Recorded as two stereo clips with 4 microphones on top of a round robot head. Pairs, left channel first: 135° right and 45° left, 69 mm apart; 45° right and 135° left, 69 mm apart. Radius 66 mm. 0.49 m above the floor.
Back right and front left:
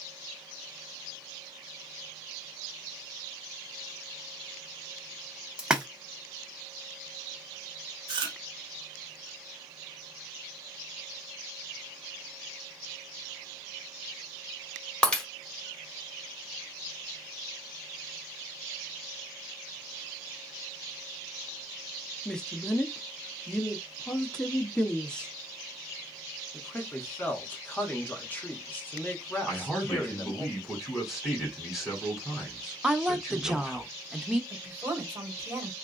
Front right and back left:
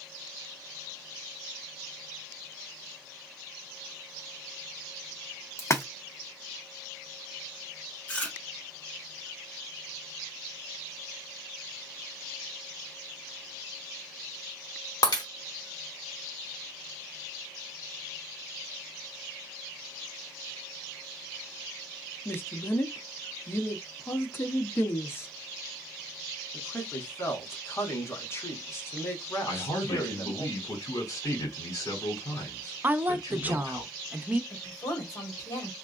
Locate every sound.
5.6 s a splash: 30° right, 1.0 m
8.1 s chewing: 25° left, 0.8 m
15.0 s breaking glass: 60° right, 1.4 m
22.2 s a man speaking: 70° right, 0.8 m
26.5 s a man speaking: 80° right, 1.9 m
29.5 s a man speaking: 40° right, 3 m
32.8 s a woman speaking: 115° left, 0.8 m
34.5 s a woman speaking: 20° right, 2 m